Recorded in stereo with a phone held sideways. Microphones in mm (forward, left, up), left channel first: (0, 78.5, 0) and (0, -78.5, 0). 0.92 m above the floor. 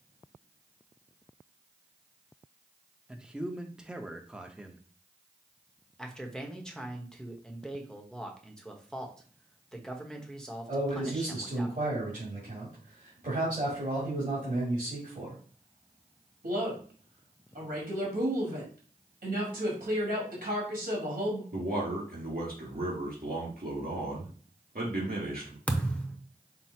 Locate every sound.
3.1 s a man speaking: 5° right (ahead or behind), 0.7 m
6.0 s a man speaking: 5° left (ahead or behind), 0.9 m
10.7 s a man speaking: 60° right (ahead or behind), 2.5 m
16.4 s a woman speaking: 85° right, 1.8 m
21.5 s a man speaking: 70° right (ahead or behind), 2.5 m
25.7 s a thud: 10° left (ahead or behind), 0.6 m